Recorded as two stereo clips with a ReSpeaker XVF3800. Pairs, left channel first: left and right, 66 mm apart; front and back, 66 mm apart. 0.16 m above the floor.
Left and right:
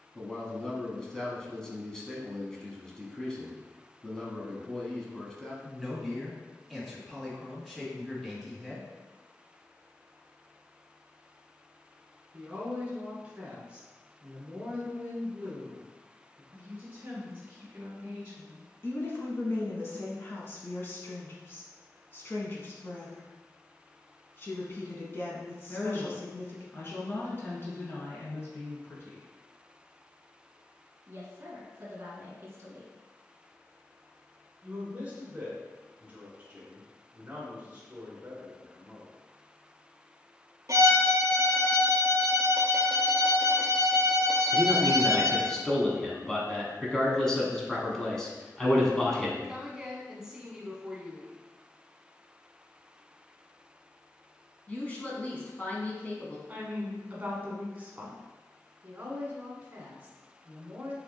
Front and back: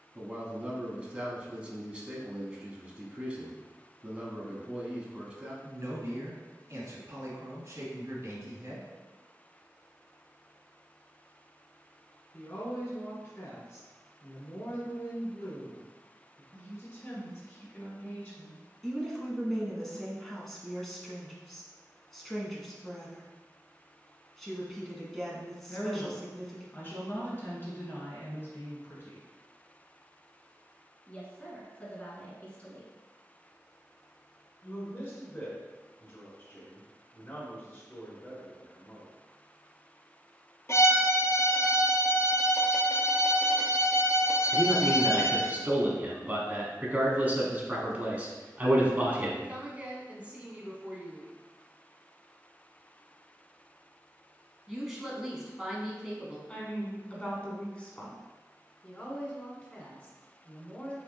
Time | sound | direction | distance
0.1 | a man speaking | 145° left | 1.0 m
5.6 | a man speaking | 170° left | 2 m
12.3 | a woman speaking | 25° right | 1.7 m
16.5 | a woman speaking | 35° right | 2 m
18.8 | a woman speaking | 85° left | 1.2 m
25.7 | a woman speaking | 45° left | 1.8 m
31.1 | a woman speaking | 60° right | 1.7 m
34.6 | a man speaking | 35° right | 1.9 m
40.7 | a violin | 50° right | 0.6 m
44.5 | a man speaking | 160° left | 1.0 m
49.4 | a woman speaking | 155° right | 1.1 m
54.7 | a woman speaking | 100° left | 1.2 m
56.5 | a woman speaking | 55° right | 1.3 m
58.8 | a woman speaking | 50° right | 1.2 m